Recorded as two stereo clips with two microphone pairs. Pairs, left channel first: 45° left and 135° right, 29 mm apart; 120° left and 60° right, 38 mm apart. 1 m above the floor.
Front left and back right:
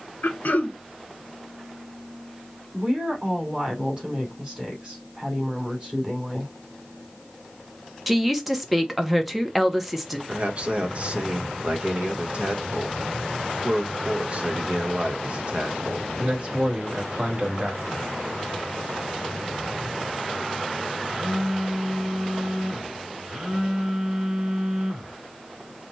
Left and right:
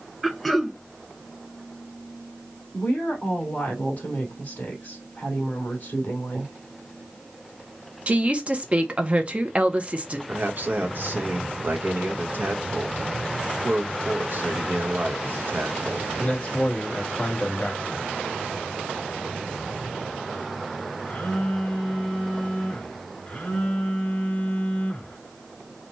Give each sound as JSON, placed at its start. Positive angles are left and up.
{"t": 0.2, "sound": "throat clearing", "azimuth_deg": 30, "distance_m": 0.6}
{"t": 2.7, "sound": "a woman speaking", "azimuth_deg": 160, "distance_m": 2.5}
{"t": 8.1, "sound": "a woman speaking", "azimuth_deg": -55, "distance_m": 0.7}
{"t": 10.3, "sound": "a man speaking", "azimuth_deg": -90, "distance_m": 1.0}
{"t": 16.2, "sound": "a man speaking", "azimuth_deg": 180, "distance_m": 1.4}
{"t": 21.1, "sound": "a phone buzzing", "azimuth_deg": 175, "distance_m": 2.5}